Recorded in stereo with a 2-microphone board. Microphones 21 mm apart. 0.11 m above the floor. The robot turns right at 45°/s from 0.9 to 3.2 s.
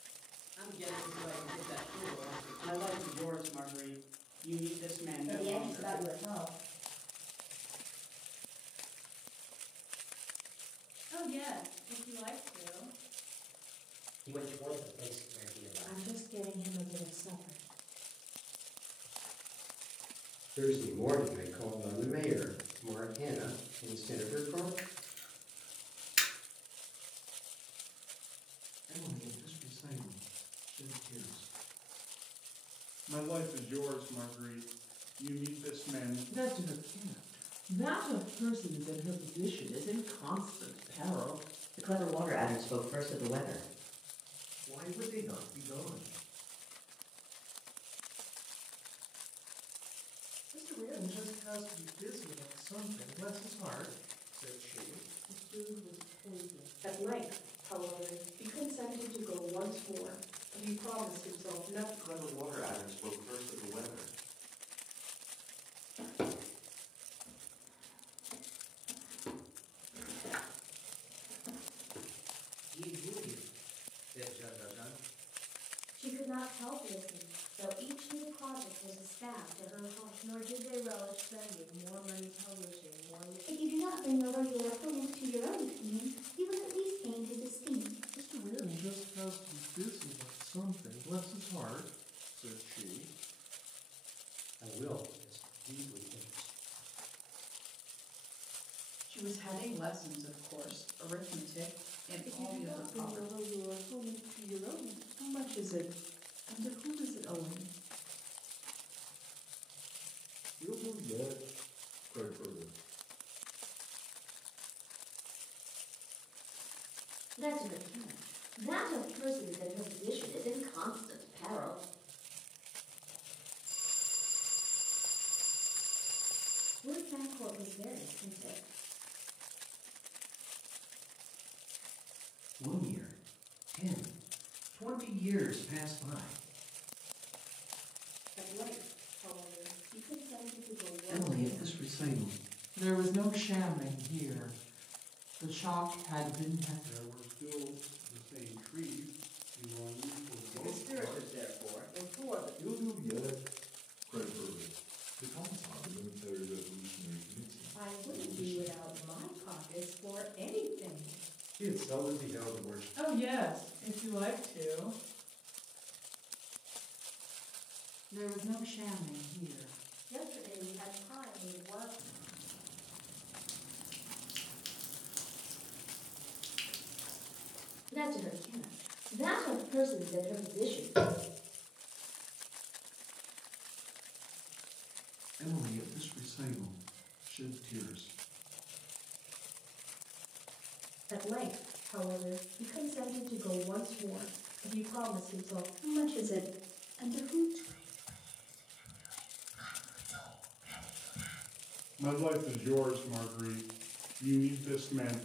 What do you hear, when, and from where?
0.6 s a man speaking: 5° right, 1.2 m; by 2.5 s 70° left, 1.2 m
2.6 s a man speaking: 25° right (ahead or behind), 2.0 m; by 6.0 s 35° right (ahead or behind), 2.0 m
5.3 s a woman speaking: 35° right (ahead or behind), 1.6 m
11.1 s a woman speaking: 20° left (ahead or behind), 1.7 m
14.3 s a man speaking: 10° right (ahead or behind), 1.3 m
15.8 s a woman speaking: 15° left (ahead or behind), 1.6 m
20.6 s a man speaking: 35° right (ahead or behind), 1.6 m
24.8 s a camera shutter: 20° right (ahead or behind), 0.6 m
28.9 s a man speaking: 20° left (ahead or behind), 2.0 m
33.1 s a man speaking: 20° right (ahead or behind), 1.2 m
36.3 s a woman speaking: 5° left (ahead or behind), 1.8 m
41.8 s a man speaking: 15° left (ahead or behind), 1.8 m
44.7 s a man speaking: 35° left (ahead or behind), 1.9 m
50.5 s a man speaking: 5° right (ahead or behind), 1.3 m
55.3 s a woman speaking: 20° right (ahead or behind), 1.6 m
56.8 s a woman speaking: 40° left (ahead or behind), 1.7 m
61.9 s a man speaking: 30° left (ahead or behind), 1.9 m
66.0 s a drawer: 10° left (ahead or behind), 0.7 m
72.7 s a man speaking: 30° right (ahead or behind), 1.3 m
76.0 s a woman speaking: 25° right (ahead or behind), 1.8 m
80.2 s a woman speaking: 5° left (ahead or behind), 1.7 m
83.5 s a woman speaking: 30° right (ahead or behind), 1.8 m
88.2 s a man speaking: 10° left (ahead or behind), 1.6 m
94.6 s a man speaking: 5° left (ahead or behind), 1.2 m
99.1 s a woman speaking: 10° left (ahead or behind), 1.1 m
102.2 s a woman speaking: 20° left (ahead or behind), 1.6 m
105.2 s a woman speaking: 10° left (ahead or behind), 1.1 m
110.6 s a man speaking: 15° right (ahead or behind), 1.3 m
117.4 s a woman speaking: 30° left (ahead or behind), 1.8 m
123.7 s a bell: 15° right (ahead or behind), 0.9 m
126.8 s a woman speaking: 25° right (ahead or behind), 1.1 m
132.6 s a man speaking: 25° right (ahead or behind), 1.9 m
138.4 s a woman speaking: 40° left (ahead or behind), 1.3 m
141.1 s a man speaking: 45° right (ahead or behind), 1.5 m
142.8 s a woman speaking: 10° right (ahead or behind), 1.1 m
146.8 s a man speaking: 20° left (ahead or behind), 1.2 m
150.5 s a man speaking: 30° right (ahead or behind), 1.8 m
152.6 s a man speaking: 20° left (ahead or behind), 1.1 m
155.2 s a man speaking: 10° left (ahead or behind), 1.5 m
157.7 s a woman speaking: 25° right (ahead or behind), 1.4 m
161.6 s a man speaking: 25° left (ahead or behind), 1.2 m
163.0 s a woman speaking: 15° right (ahead or behind), 1.9 m
168.1 s a woman speaking: 25° right (ahead or behind), 1.1 m
170.1 s a woman speaking: 20° left (ahead or behind), 1.8 m
172.0 s dripping: 5° left (ahead or behind), 0.6 m
177.9 s a woman speaking: 25° left (ahead or behind), 1.8 m
180.9 s tapping: 25° left (ahead or behind), 1.4 m
185.4 s a man speaking: 20° right (ahead or behind), 1.1 m
191.1 s a woman speaking: 10° right (ahead or behind), 1.6 m
195.8 s a woman speaking: centre (ahead or behind), 1.1 m
197.6 s whispering: 15° left (ahead or behind), 1.1 m
202.0 s a man speaking: centre (ahead or behind), 1.7 m